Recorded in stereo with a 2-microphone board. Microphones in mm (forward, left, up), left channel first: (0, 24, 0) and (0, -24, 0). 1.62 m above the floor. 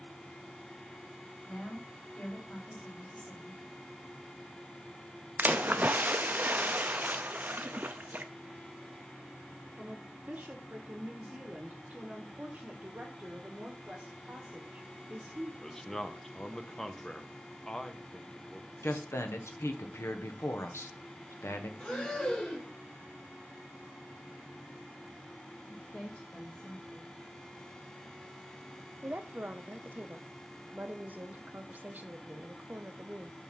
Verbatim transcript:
Now, hear what Papa Sam is saying. From a fisher prick in New Zealand to an unfortunate director of the Northwest Passage, is he... It's not. On the contrary. I think it will... Just then, its peak appeared before us. Then it... He thanked them simply. We left Veronica at the table. Mother resumed her conversation with me in a corner of the room.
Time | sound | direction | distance
1.5 | a woman speaking | 25° left (ahead or behind) | 4 m
5.4 | a splash | 40° right (ahead or behind) | 0.5 m
9.8 | a woman speaking | 35° right (ahead or behind) | 1.1 m
15.6 | a man speaking | 10° left (ahead or behind) | 1.0 m
18.8 | a man speaking | 65° left (ahead or behind) | 1.0 m
21.8 | breathing | 15° left (ahead or behind) | 1.7 m
25.7 | a woman speaking | 25° left (ahead or behind) | 3 m
29.0 | a woman speaking | 40° right (ahead or behind) | 0.6 m